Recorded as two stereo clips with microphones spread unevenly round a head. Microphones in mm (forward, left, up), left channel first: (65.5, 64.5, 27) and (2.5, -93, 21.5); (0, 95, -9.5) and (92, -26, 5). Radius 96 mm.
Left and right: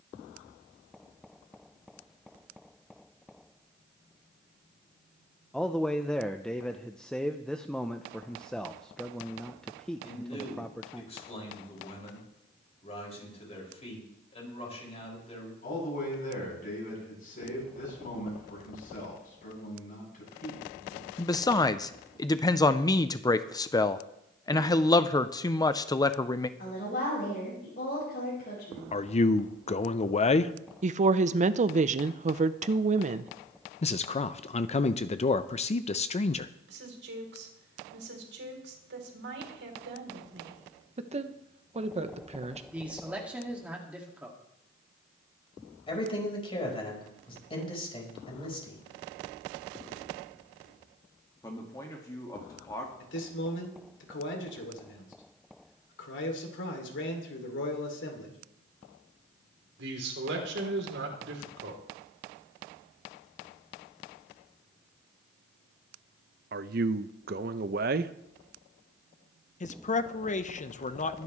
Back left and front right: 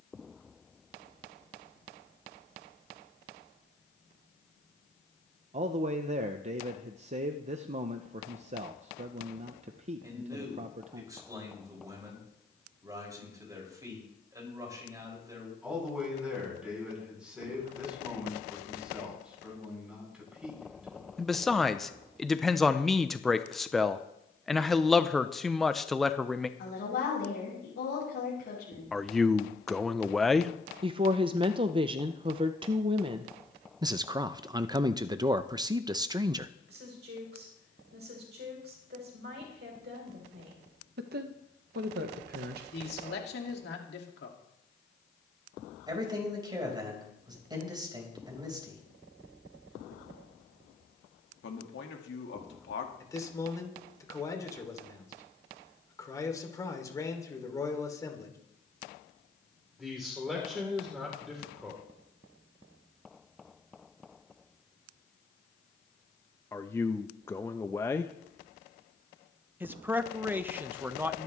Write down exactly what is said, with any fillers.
All the way there, David had saved this moment for himself, struggling not to peek he until knew, the proper time. Exclaimed the women, rising to their feet and rushing out of their... All the way there, David had saved this moment for himself, struggling not to peek. Besides, it depends on me to break the spell, and I love her too much to let her remain... A little while later, the old colored coachman... Are you going away? Before his mental vision hovered two women. Missus Croft, on coming to the door, perceived a stranger. Missus Jukes, Missus Jukes, this might have done with me. But then, what about the parent? The selection is not difficult. Everything in the caravan was indistinct and misty. From the point of view of the park... At this moment, the coadjutor was announced. A cry of surprise ran through the royal assemblage. The selection is not difficult. Are you going away? His preparations were not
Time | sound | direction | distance
5.5 | a man speaking | 20° right | 0.7 m
10.0 | a man speaking | 15° left | 6 m
15.6 | a man speaking | 30° left | 9.5 m
21.2 | a man speaking | 55° left | 0.6 m
26.6 | a woman speaking | 115° left | 5.5 m
28.9 | a man speaking | 45° left | 0.7 m
30.8 | a woman speaking | 105° right | 0.7 m
33.8 | a man speaking | 15° left | 0.5 m
36.7 | a woman speaking | 95° right | 3.5 m
41.0 | a woman speaking | 65° right | 1.2 m
42.7 | a man speaking | 165° left | 2 m
45.9 | a man speaking | 10° left | 5 m
51.4 | a man speaking | 140° left | 1.9 m
53.0 | a man speaking | 60° left | 3 m
59.8 | a man speaking | 140° right | 3.5 m
66.5 | a man speaking | 155° right | 0.6 m
69.6 | a man speaking | 25° left | 0.9 m